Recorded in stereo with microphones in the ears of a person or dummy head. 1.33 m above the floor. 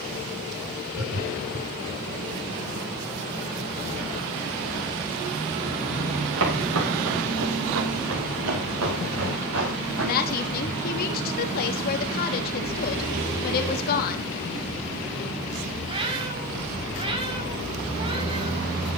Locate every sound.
0.9 s laughter: 70° right (ahead or behind), 9 m
6.4 s footsteps: 75° right (ahead or behind), 9 m; by 10.8 s 80° right, 7.5 m
10.0 s a woman speaking: 50° left (ahead or behind), 3 m
15.8 s a cat meowing: 25° right (ahead or behind), 5.5 m